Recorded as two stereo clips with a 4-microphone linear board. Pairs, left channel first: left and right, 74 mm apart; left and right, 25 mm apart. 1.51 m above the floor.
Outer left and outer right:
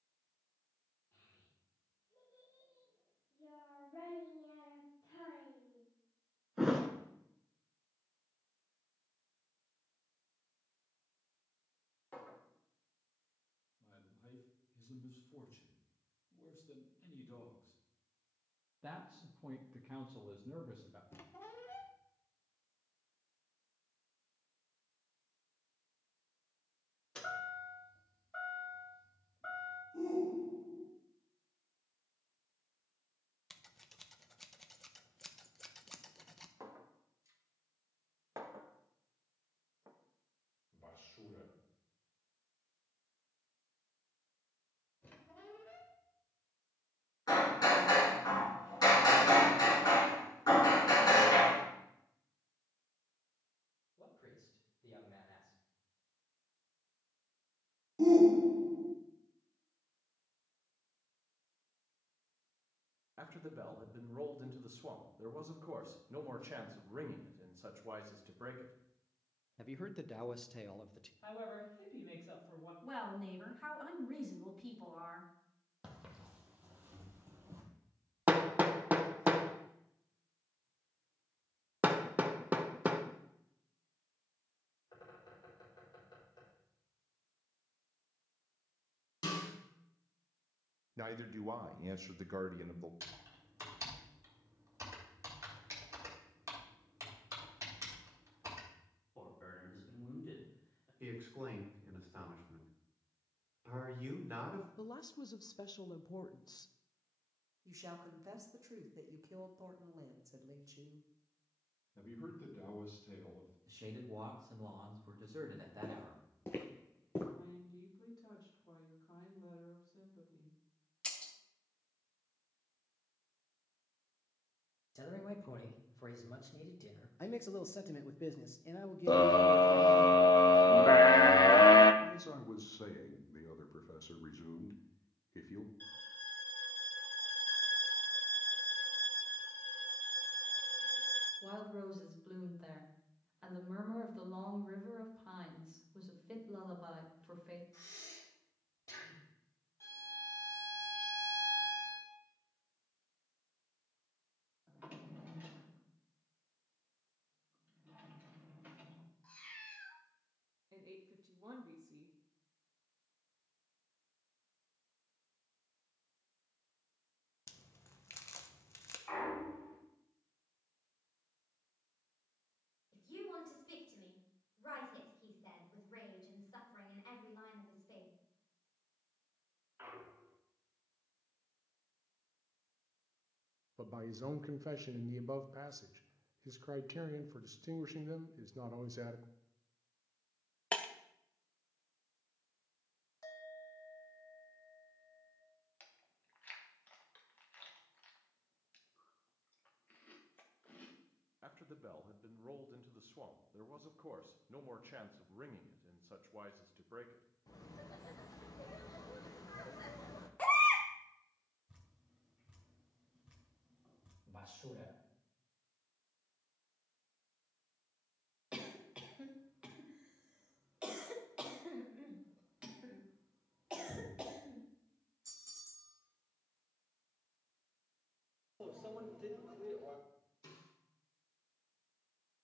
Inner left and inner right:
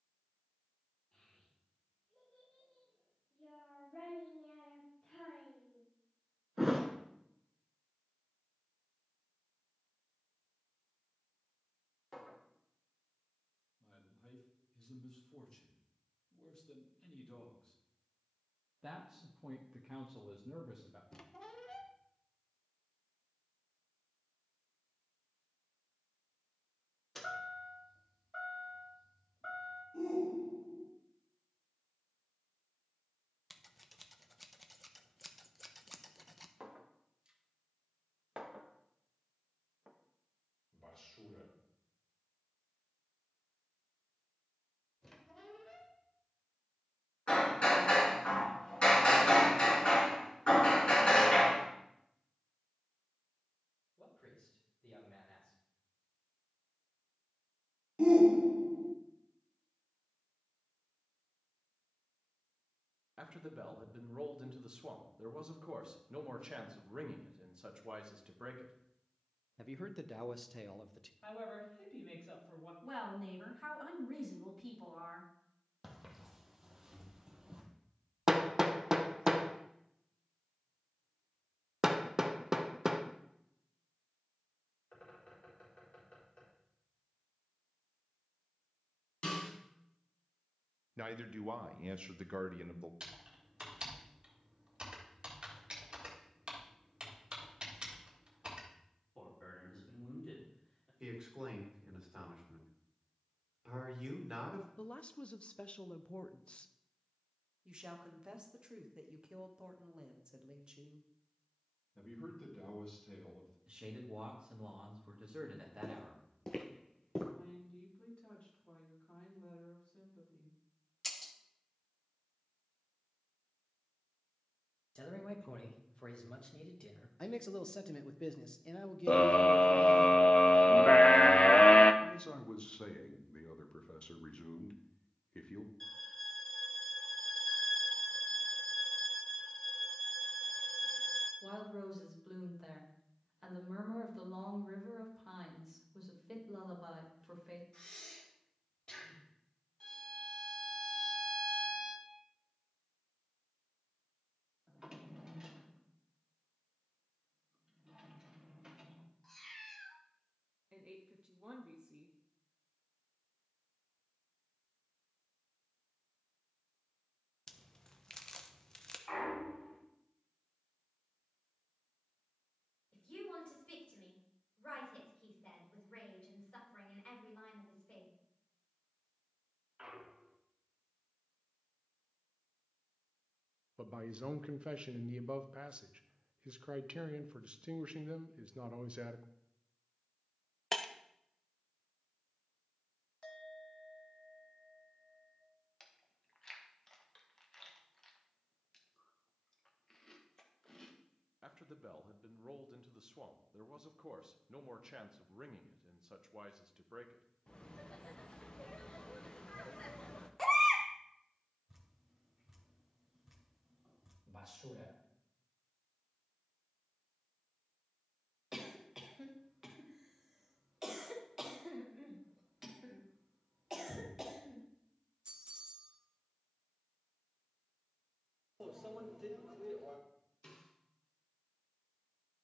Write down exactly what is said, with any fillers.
You're running out of time. My life is a misfortune, worse than any dog's. That's a point the council is nervous about. Basura. What priest? The young man asked. After the bell had been rolled into the swamp, there was, of course, no more chance of ringing it in such wise as to break it. Have you heard the Taoist tale of the t- However, Hippie makes up for what- Well, neighbor, how unreasonable people are. Neither do I, answered the guardian of the... Poor Bernard has been wounded, he exclaimed in astonishment. Are you not of... The last was of special importance. You shall confess the truth that you killed Thornton Lin, said Ling Chu. Have you heard the Taoist tale of... The shaded walks and lawns were deserted at that hour. I am deeply touched by your kind letter of sympathy. Tethering my pony for his much-needed dinner. I mix a little sentiment with business, and I will give uh, you... As I was saying, the other professor resumed, if you'll... Wild roses bloomed there, and the murmur of the long river of pines was a fit lullaby for faith. In eight fifty-one B C, if you want to speak to me, write it, he said, with rage and suffering in every line of his face. But by his own confession in the above passage, his criterion for distinguishing them is not always adequate. After the bell had been rolled into the swamp, there was, of course, no more chance of ringing it in such wise as to break it. Basura. Oh, someone didn't clear...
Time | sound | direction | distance
1.1 | a child speaking | 40° left (ahead or behind) | 4 m
6.6 | a thud | 5° right (ahead or behind) | 1.7 m
12.1 | a clink | 20° left (ahead or behind) | 2.5 m
13.8 | a man speaking | 35° left (ahead or behind) | 2 m
18.8 | a man speaking | 20° right (ahead or behind) | 0.9 m
21.1 | a squeak | 35° left (ahead or behind) | 0.7 m
27.1 | a chime | 15° left (ahead or behind) | 1.7 m
29.9 | a shout | 60° left (ahead or behind) | 4.5 m
33.5 | scissors | 5° left (ahead or behind) | 0.6 m
36.6 | a clink | 45° right (ahead or behind) | 0.9 m
40.7 | a man speaking | 35° left (ahead or behind) | 3 m
45.0 | a squeak | 25° left (ahead or behind) | 1.6 m
47.3 | hammering | 70° left (ahead or behind) | 3.5 m
54.0 | a man speaking | 75° left (ahead or behind) | 4 m
58.0 | a shout | 65° right (ahead or behind) | 0.9 m
63.2 | a man speaking | 40° right (ahead or behind) | 1.1 m
69.6 | a man speaking | 5° left (ahead or behind) | 0.6 m
71.2 | a woman speaking | 70° left (ahead or behind) | 3.5 m
72.8 | a woman speaking | centre (ahead or behind) | 3.5 m
75.8 | footsteps | 10° right (ahead or behind) | 2 m
78.3 | hammering | 25° right (ahead or behind) | 0.7 m
84.9 | a bird | 85° left | 4 m
89.2 | a snare drum | 70° left (ahead or behind) | 4 m
91.0 | a man speaking | 55° right (ahead or behind) | 0.6 m
93.0 | typing on a keyboard | 45° right (ahead or behind) | 1.6 m
99.2 | a man speaking | 35° left (ahead or behind) | 3 m
101.0 | a man speaking | 30° right (ahead or behind) | 2.0 m
104.8 | a woman speaking | 65° left (ahead or behind) | 0.5 m
107.7 | a woman speaking | 50° right (ahead or behind) | 1.1 m
112.0 | a man speaking | 45° left (ahead or behind) | 2.5 m
113.7 | a man speaking | 55° right (ahead or behind) | 1.8 m
115.8 | footsteps | 25° left (ahead or behind) | 2 m
117.3 | a woman speaking | 85° left | 4 m
121.0 | breaking glass | 15° left (ahead or behind) | 0.9 m
125.0 | a man speaking | 55° left (ahead or behind) | 1.4 m
127.2 | a man speaking | 35° left (ahead or behind) | 0.7 m
129.1 | a scream | 65° left (ahead or behind) | 0.7 m
132.0 | a man speaking | 50° left (ahead or behind) | 0.8 m
135.8 | a violin | 25° left (ahead or behind) | 1.2 m
141.4 | a woman speaking | 15° right (ahead or behind) | 2 m
147.7 | breathing | 55° left (ahead or behind) | 3 m
149.8 | a violin | 40° left (ahead or behind) | 5 m
154.7 | a drawer | 25° right (ahead or behind) | 1.5 m
159.2 | a cat meowing | 20° left (ahead or behind) | 1.4 m
160.7 | a woman speaking | 60° right (ahead or behind) | 0.9 m
167.5 | a crack | 40° left (ahead or behind) | 0.7 m
169.1 | a clunk | 30° left (ahead or behind) | 4 m
172.9 | a woman speaking | 85° left | 5 m
179.8 | a clunk | 35° right (ahead or behind) | 0.9 m
183.8 | a man speaking | 55° right (ahead or behind) | 0.5 m
190.7 | breaking glass | 20° left (ahead or behind) | 0.6 m
193.2 | a bell | 55° left (ahead or behind) | 1.2 m
195.8 | chewing | 25° left (ahead or behind) | 1.1 m
201.4 | a man speaking | 30° right (ahead or behind) | 0.8 m
207.5 | laughter | 55° left (ahead or behind) | 0.7 m
210.4 | a baby crying | 25° left (ahead or behind) | 1.1 m
211.7 | dripping | 10° right (ahead or behind) | 2.5 m
214.3 | a man speaking | 20° right (ahead or behind) | 2 m
218.5 | a cough | 15° right (ahead or behind) | 2 m
225.2 | a bell | 55° right (ahead or behind) | 1.0 m
228.6 | a microwave | 15° right (ahead or behind) | 1.4 m
230.4 | a snare drum | 65° left (ahead or behind) | 1.8 m